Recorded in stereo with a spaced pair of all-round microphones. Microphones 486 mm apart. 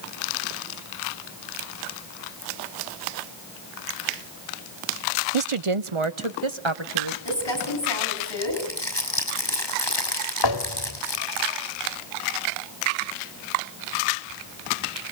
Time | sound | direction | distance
5.3 | a woman speaking | 75° right (ahead or behind) | 0.7 m
7.2 | crumpling | 55° left (ahead or behind) | 5.5 m
10.4 | a thud | 55° left (ahead or behind) | 1.9 m